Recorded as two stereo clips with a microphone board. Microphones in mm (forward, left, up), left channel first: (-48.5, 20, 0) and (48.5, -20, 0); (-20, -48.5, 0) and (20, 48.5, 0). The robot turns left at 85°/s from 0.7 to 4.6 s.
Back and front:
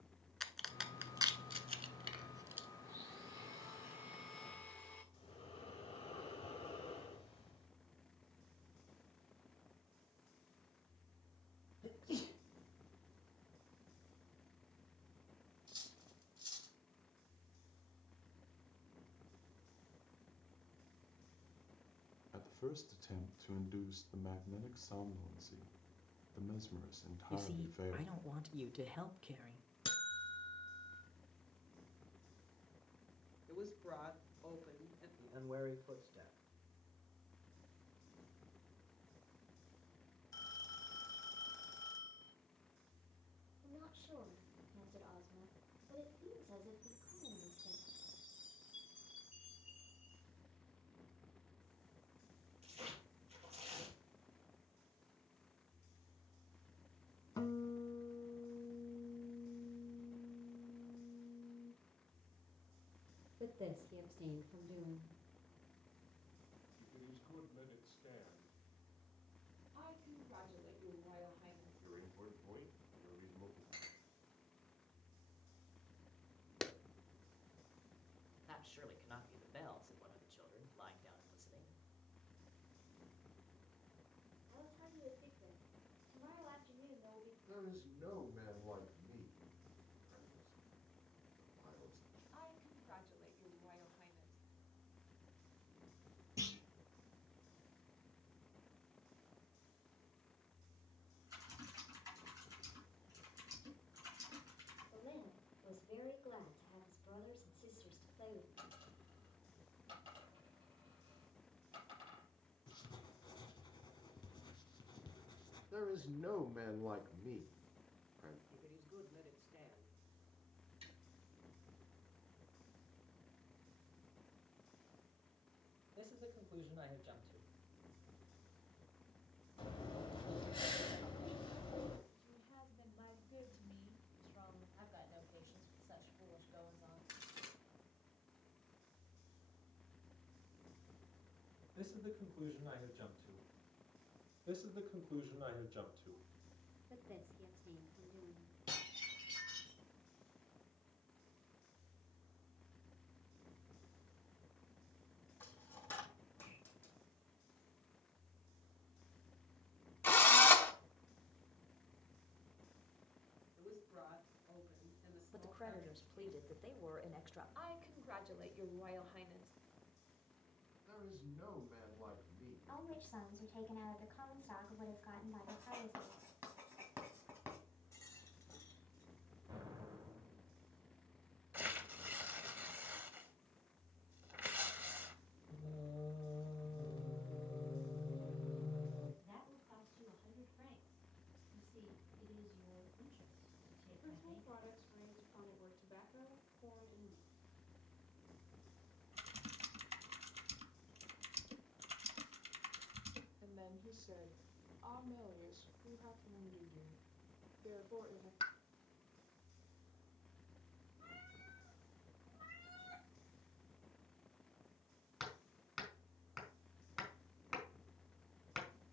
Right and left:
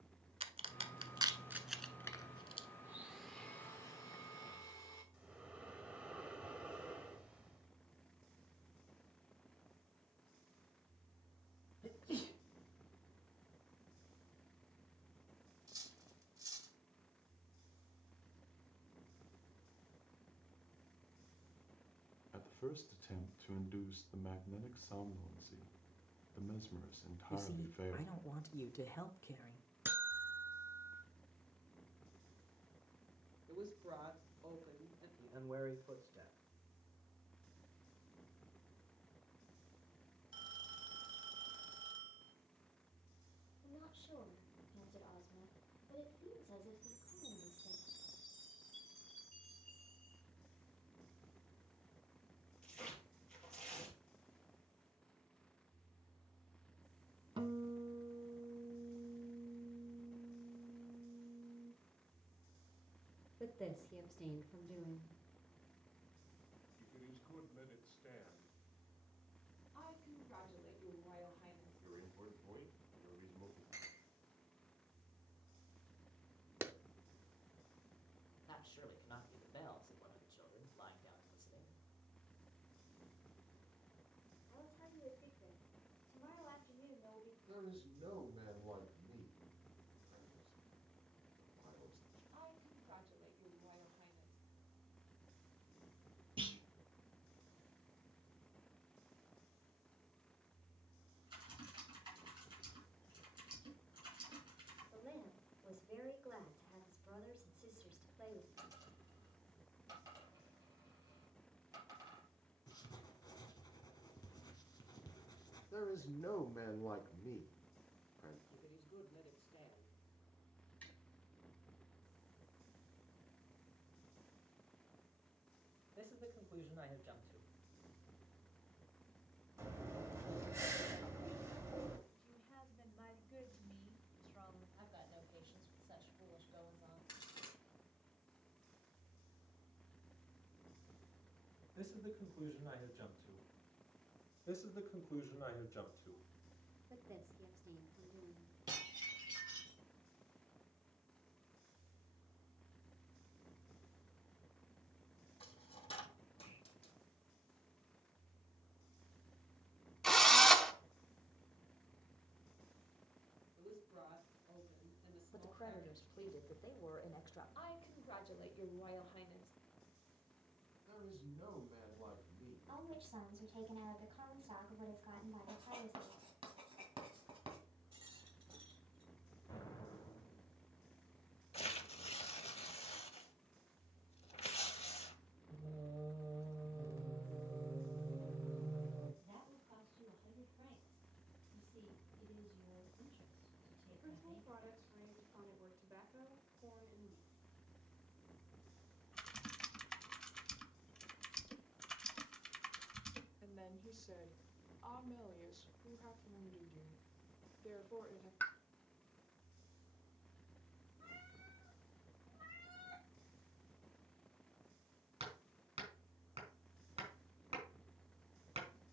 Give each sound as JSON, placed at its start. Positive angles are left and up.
{"t": 0.4, "sound": "a crack", "azimuth_deg": 70, "distance_m": 0.9}
{"t": 2.8, "sound": "a blender", "azimuth_deg": 15, "distance_m": 1.5}
{"t": 5.1, "sound": "breathing", "azimuth_deg": 145, "distance_m": 1.2}
{"t": 11.8, "sound": "a sneeze", "azimuth_deg": -170, "distance_m": 1.5}
{"t": 15.7, "sound": "cutlery clinking", "azimuth_deg": 15, "distance_m": 1.1}
{"t": 22.3, "sound": "a man speaking", "azimuth_deg": -175, "distance_m": 1.2}
{"t": 27.3, "sound": "a man speaking", "azimuth_deg": -95, "distance_m": 0.7}
{"t": 29.9, "sound": "a buzzer", "azimuth_deg": 135, "distance_m": 0.8}
{"t": 33.5, "sound": "a woman speaking", "azimuth_deg": 75, "distance_m": 1.4}
{"t": 35.2, "sound": "a man speaking", "azimuth_deg": 15, "distance_m": 1.6}
{"t": 40.3, "sound": "a phone ringing", "azimuth_deg": 100, "distance_m": 1.4}
{"t": 43.6, "sound": "a woman speaking", "azimuth_deg": -80, "distance_m": 2.0}
{"t": 46.8, "sound": "a chime", "azimuth_deg": 55, "distance_m": 6.0}
{"t": 52.6, "sound": "tearing paper", "azimuth_deg": -30, "distance_m": 3.0}
{"t": 57.4, "sound": "a guitar", "azimuth_deg": 100, "distance_m": 0.9}
{"t": 63.4, "sound": "a woman speaking", "azimuth_deg": -30, "distance_m": 1.1}
{"t": 66.8, "sound": "a man speaking", "azimuth_deg": 170, "distance_m": 2.5}
{"t": 69.7, "sound": "a woman speaking", "azimuth_deg": -25, "distance_m": 3.5}
{"t": 71.8, "sound": "a man speaking", "azimuth_deg": 25, "distance_m": 3.0}
{"t": 73.7, "sound": "a clink", "azimuth_deg": 10, "distance_m": 1.5}
{"t": 76.6, "sound": "a clap", "azimuth_deg": 80, "distance_m": 0.6}
{"t": 78.5, "sound": "a man speaking", "azimuth_deg": -115, "distance_m": 1.9}
{"t": 84.5, "sound": "a woman speaking", "azimuth_deg": -55, "distance_m": 1.4}
{"t": 87.5, "sound": "a man speaking", "azimuth_deg": 40, "distance_m": 5.5}
{"t": 92.3, "sound": "a woman speaking", "azimuth_deg": 70, "distance_m": 2.5}
{"t": 96.4, "sound": "a clunk", "azimuth_deg": 35, "distance_m": 2.0}
{"t": 101.3, "sound": "typing on a keyboard", "azimuth_deg": 30, "distance_m": 5.0}
{"t": 104.9, "sound": "a woman speaking", "azimuth_deg": 150, "distance_m": 2.5}
{"t": 108.6, "sound": "a dropped coin", "azimuth_deg": 15, "distance_m": 4.5}
{"t": 112.7, "sound": "writing", "azimuth_deg": -160, "distance_m": 1.3}
{"t": 115.7, "sound": "a man speaking", "azimuth_deg": -90, "distance_m": 0.8}
{"t": 118.5, "sound": "a man speaking", "azimuth_deg": -90, "distance_m": 3.0}
{"t": 120.8, "sound": "tapping", "azimuth_deg": -35, "distance_m": 3.5}
{"t": 126.0, "sound": "a man speaking", "azimuth_deg": 0, "distance_m": 2.0}
{"t": 129.6, "sound": "breathing", "azimuth_deg": 130, "distance_m": 1.9}
{"t": 132.1, "sound": "a woman speaking", "azimuth_deg": 165, "distance_m": 1.7}
{"t": 134.8, "sound": "a woman speaking", "azimuth_deg": 30, "distance_m": 3.0}
{"t": 137.1, "sound": "a crack", "azimuth_deg": -75, "distance_m": 2.5}
{"t": 141.8, "sound": "a man speaking", "azimuth_deg": 15, "distance_m": 3.5}
{"t": 144.5, "sound": "a man speaking", "azimuth_deg": -55, "distance_m": 1.9}
{"t": 146.9, "sound": "a woman speaking", "azimuth_deg": 30, "distance_m": 1.2}
{"t": 148.7, "sound": "dishes clattering", "azimuth_deg": 20, "distance_m": 6.0}
{"t": 155.4, "sound": "a dropped coin", "azimuth_deg": -130, "distance_m": 2.0}
{"t": 160.0, "sound": "a drill", "azimuth_deg": 170, "distance_m": 0.8}
{"t": 163.6, "sound": "a woman speaking", "azimuth_deg": 40, "distance_m": 5.0}
{"t": 165.3, "sound": "a woman speaking", "azimuth_deg": -115, "distance_m": 1.1}
{"t": 167.6, "sound": "a woman speaking", "azimuth_deg": -105, "distance_m": 1.7}
{"t": 170.9, "sound": "a man speaking", "azimuth_deg": 55, "distance_m": 4.0}
{"t": 172.7, "sound": "a woman speaking", "azimuth_deg": 80, "distance_m": 3.0}
{"t": 175.5, "sound": "writing", "azimuth_deg": 45, "distance_m": 2.5}
{"t": 177.9, "sound": "a rattle", "azimuth_deg": 95, "distance_m": 1.4}
{"t": 179.5, "sound": "an explosion", "azimuth_deg": -65, "distance_m": 2.0}
{"t": 181.5, "sound": "tearing paper", "azimuth_deg": -95, "distance_m": 0.6}
{"t": 185.5, "sound": "singing", "azimuth_deg": 125, "distance_m": 1.9}
{"t": 189.2, "sound": "a woman speaking", "azimuth_deg": 55, "distance_m": 4.0}
{"t": 193.9, "sound": "a woman speaking", "azimuth_deg": 125, "distance_m": 1.3}
{"t": 199.1, "sound": "typing on a keyboard", "azimuth_deg": -30, "distance_m": 0.6}
{"t": 203.4, "sound": "a woman speaking", "azimuth_deg": -25, "distance_m": 1.4}
{"t": 208.4, "sound": "a pop", "azimuth_deg": 175, "distance_m": 0.7}
{"t": 211.0, "sound": "a cat meowing", "azimuth_deg": 20, "distance_m": 6.0}
{"t": 215.2, "sound": "hammering", "azimuth_deg": 65, "distance_m": 4.5}